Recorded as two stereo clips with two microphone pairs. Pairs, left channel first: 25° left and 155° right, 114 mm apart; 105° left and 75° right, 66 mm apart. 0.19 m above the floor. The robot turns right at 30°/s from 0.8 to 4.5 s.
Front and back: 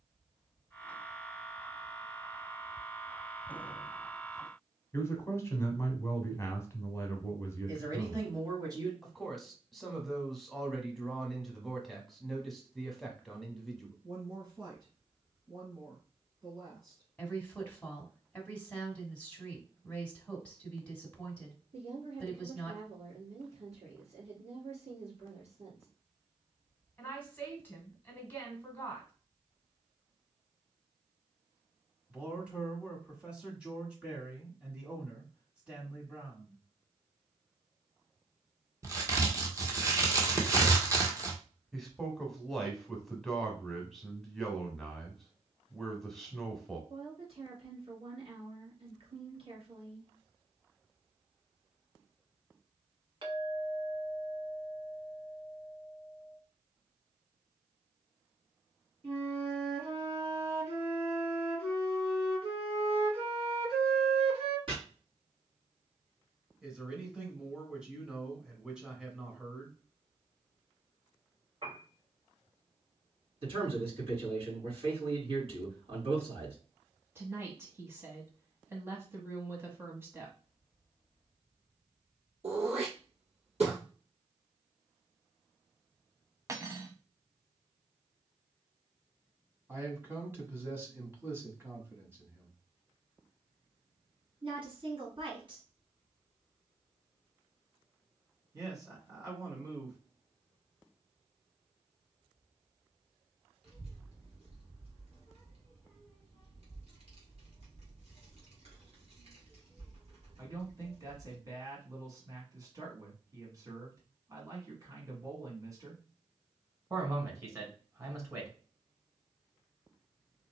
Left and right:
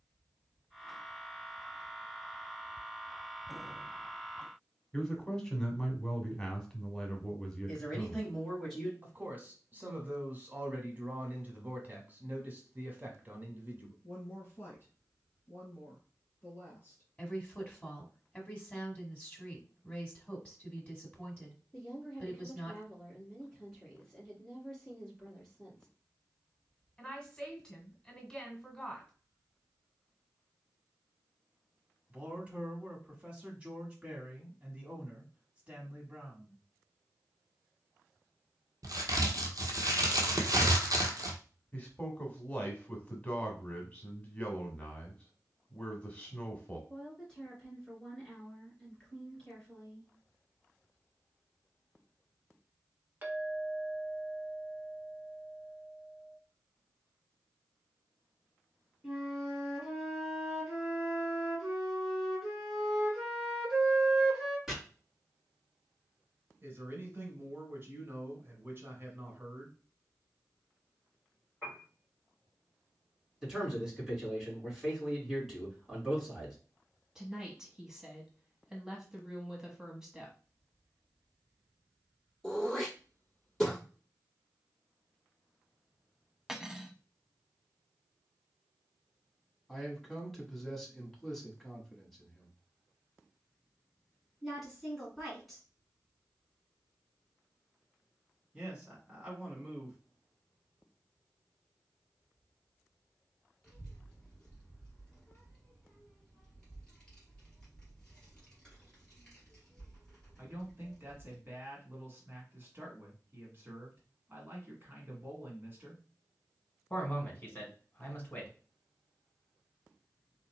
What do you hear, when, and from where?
4.9 s a man speaking: 35° left, 1.1 m
7.7 s a man speaking: straight behind, 1.3 m
9.0 s a man speaking: 60° right, 1.1 m
14.0 s a woman speaking: 155° left, 2.5 m
17.2 s a woman speaking: 70° left, 1.1 m
21.7 s a woman speaking: 170° right, 3 m
27.0 s a woman speaking: 55° left, 1.6 m
32.1 s a man speaking: 100° right, 1.1 m
38.8 s a crack: 95° right, 1.1 m
41.7 s a man speaking: 105° left, 1.1 m
46.9 s a woman speaking: 175° right, 2.5 m
53.2 s a clink: 130° right, 1.5 m
59.0 s a flute: 155° right, 2.5 m
64.7 s chopping: 155° right, 2.5 m
66.6 s a man speaking: 75° right, 1.4 m
71.6 s a piano: 175° left, 3 m
73.4 s a man speaking: 155° right, 2.5 m
77.2 s a woman speaking: 135° right, 1.0 m
82.4 s throat clearing: 170° right, 3 m
86.5 s cutlery clinking: 145° right, 0.6 m
89.7 s a man speaking: 170° right, 1.3 m
94.4 s a woman speaking: 165° right, 1.6 m
98.5 s a man speaking: 140° right, 1.8 m
103.6 s a child speaking: straight behind, 2.5 m
110.4 s a man speaking: 115° right, 1.7 m
116.9 s a man speaking: 155° left, 1.8 m